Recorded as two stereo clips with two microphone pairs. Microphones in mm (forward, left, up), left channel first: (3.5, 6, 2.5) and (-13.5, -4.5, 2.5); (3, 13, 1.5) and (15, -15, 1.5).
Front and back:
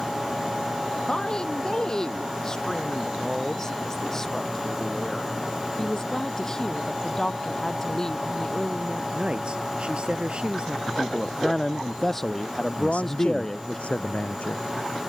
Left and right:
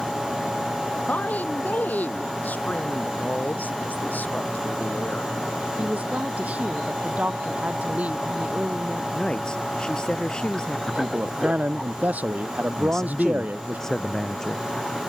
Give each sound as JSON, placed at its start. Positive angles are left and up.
{"t": 1.1, "sound": "a woman speaking", "azimuth_deg": 95}
{"t": 5.8, "sound": "a woman speaking", "azimuth_deg": -30}
{"t": 9.1, "sound": "a woman speaking", "azimuth_deg": 175}
{"t": 10.9, "sound": "a man speaking", "azimuth_deg": -45}
{"t": 12.8, "sound": "a man speaking", "azimuth_deg": 40}